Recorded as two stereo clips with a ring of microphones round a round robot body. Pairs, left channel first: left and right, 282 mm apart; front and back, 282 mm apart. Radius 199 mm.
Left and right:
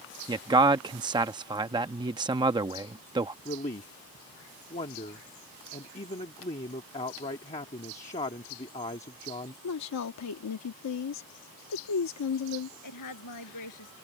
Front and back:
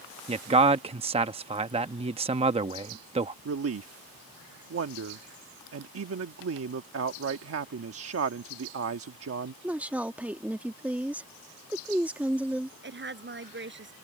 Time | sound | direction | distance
0.3 | a man speaking | 145° right | ?
3.5 | a man speaking | 160° left | ?
9.6 | a woman speaking | 95° left | ?
12.8 | a woman speaking | 130° left | ?